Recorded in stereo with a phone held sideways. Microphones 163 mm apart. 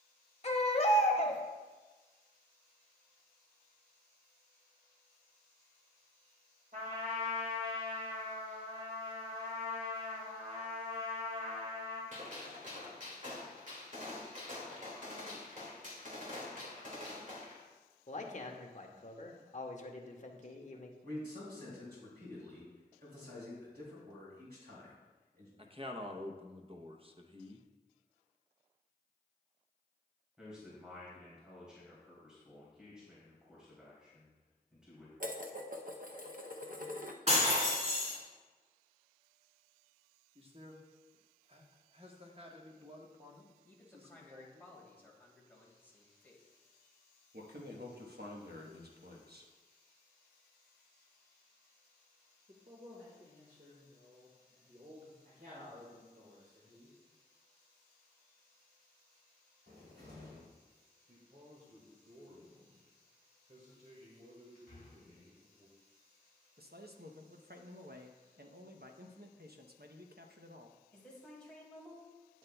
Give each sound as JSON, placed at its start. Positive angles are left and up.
{"t": 0.4, "sound": "a baby crying", "side_deg": 40, "distance_m": 1.0}
{"t": 6.7, "sound": "a trumpet", "side_deg": -65, "distance_m": 3.0}
{"t": 12.1, "sound": "a gunshot", "side_deg": -50, "distance_m": 2.0}
{"t": 18.1, "sound": "a man speaking", "side_deg": 50, "distance_m": 1.0}
{"t": 21.0, "sound": "a man speaking", "side_deg": -80, "distance_m": 3.5}
{"t": 25.6, "sound": "a man speaking", "side_deg": -35, "distance_m": 0.8}
{"t": 30.4, "sound": "a man speaking", "side_deg": -5, "distance_m": 3.5}
{"t": 35.2, "sound": "dishes clattering", "side_deg": -60, "distance_m": 0.6}
{"t": 37.3, "sound": "breaking glass", "side_deg": -40, "distance_m": 2.0}
{"t": 40.4, "sound": "a man speaking", "side_deg": -35, "distance_m": 1.1}
{"t": 43.6, "sound": "a man speaking", "side_deg": 10, "distance_m": 1.8}
{"t": 47.3, "sound": "a man speaking", "side_deg": -75, "distance_m": 1.1}
{"t": 52.5, "sound": "a man speaking", "side_deg": -45, "distance_m": 1.4}
{"t": 55.2, "sound": "a man speaking", "side_deg": -80, "distance_m": 2.5}
{"t": 59.7, "sound": "a cupboard door", "side_deg": -85, "distance_m": 3.5}
{"t": 61.1, "sound": "a man speaking", "side_deg": -55, "distance_m": 1.7}
{"t": 64.7, "sound": "breathing", "side_deg": 60, "distance_m": 2.0}
{"t": 66.6, "sound": "a man speaking", "side_deg": -75, "distance_m": 0.7}
{"t": 70.9, "sound": "a woman speaking", "side_deg": 10, "distance_m": 3.0}